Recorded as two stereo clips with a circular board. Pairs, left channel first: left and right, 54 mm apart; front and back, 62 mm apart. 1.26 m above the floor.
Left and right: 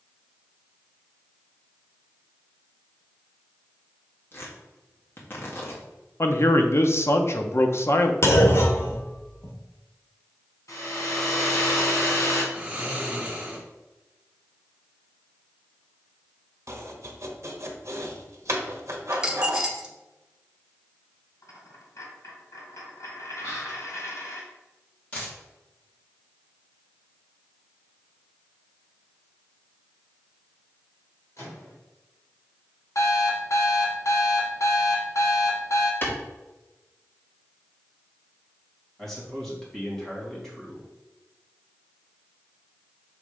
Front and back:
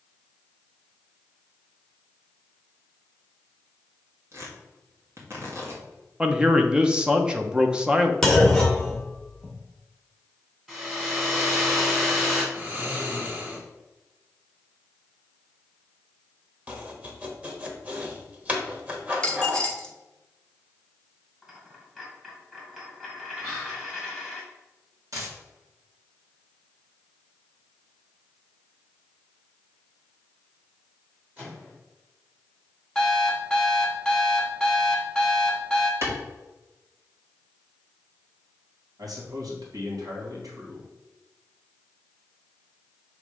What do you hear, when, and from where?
4.3 s tearing paper: 135° left, 1.8 m
6.2 s a man speaking: 105° left, 0.8 m
8.2 s a clunk: 85° left, 1.1 m
10.7 s a hair dryer: 100° left, 2.5 m
12.5 s snoring: 140° right, 1.2 m
16.7 s chopping: 115° right, 1.0 m
19.1 s a dropped coin: 45° right, 1.0 m
21.4 s a dropped coin: 105° left, 2.5 m
23.4 s whispering: 105° left, 3 m
25.1 s a dropped coin: 150° left, 2.5 m
31.4 s a microwave: 120° left, 3 m
33.0 s an alarm clock: 85° left, 1.5 m
36.0 s a clap: 140° left, 2 m
39.0 s a man speaking: 170° left, 2.5 m